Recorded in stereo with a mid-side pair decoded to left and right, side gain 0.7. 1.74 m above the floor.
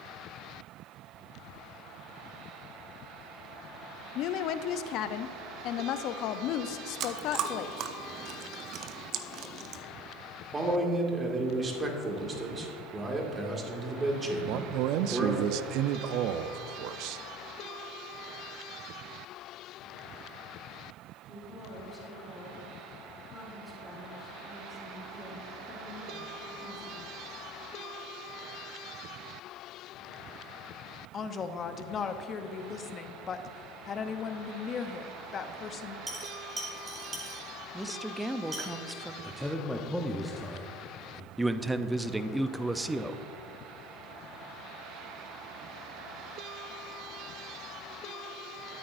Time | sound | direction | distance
4.2 | a woman speaking | 55° left | 0.6 m
7.0 | chewing | 50° right | 0.8 m
10.5 | a man speaking | 25° right | 2 m
14.4 | a man speaking | 60° right | 0.5 m
21.3 | a woman speaking | straight ahead | 3 m
31.1 | a woman speaking | 35° left | 0.8 m
36.1 | a dropped coin | 15° right | 3 m
37.7 | a woman speaking | 5° right | 0.7 m
39.2 | a man speaking | straight ahead | 0.8 m
41.4 | a man speaking | 10° right | 0.6 m